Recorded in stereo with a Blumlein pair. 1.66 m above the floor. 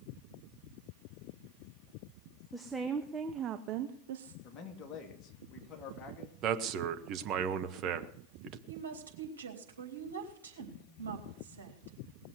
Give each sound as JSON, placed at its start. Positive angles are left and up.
{"t": 2.5, "sound": "a woman speaking", "azimuth_deg": 0, "distance_m": 1.4}
{"t": 4.4, "sound": "a man speaking", "azimuth_deg": 25, "distance_m": 3.0}
{"t": 6.4, "sound": "a man speaking", "azimuth_deg": -35, "distance_m": 1.4}
{"t": 8.7, "sound": "a woman speaking", "azimuth_deg": -70, "distance_m": 4.0}